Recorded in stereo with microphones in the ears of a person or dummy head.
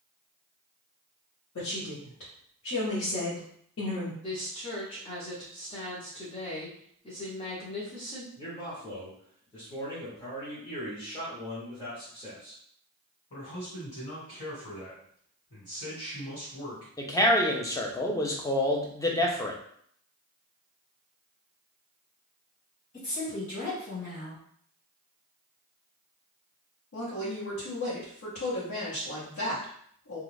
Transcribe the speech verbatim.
But she didn't. She only said, in her... This church, as it stands today, is a magnificent... Near Buffalo, this morning a party of Eries shot one without success. But her husband did not care for that, and said she must work. The carrying circle was called the deferent. It's simply dreadful now. Luckily you were too late, for Tota vanished like that.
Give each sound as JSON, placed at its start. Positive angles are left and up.
{"t": 1.6, "sound": "a woman speaking", "side_deg": 65, "distance_m": 1.1}
{"t": 4.2, "sound": "a woman speaking", "side_deg": 25, "distance_m": 0.8}
{"t": 8.4, "sound": "a man speaking", "side_deg": 20, "distance_m": 0.9}
{"t": 13.3, "sound": "a man speaking", "side_deg": 30, "distance_m": 1.4}
{"t": 17.0, "sound": "a man speaking", "side_deg": 20, "distance_m": 0.6}
{"t": 22.9, "sound": "a woman speaking", "side_deg": 40, "distance_m": 1.5}
{"t": 26.9, "sound": "a woman speaking", "side_deg": 85, "distance_m": 1.0}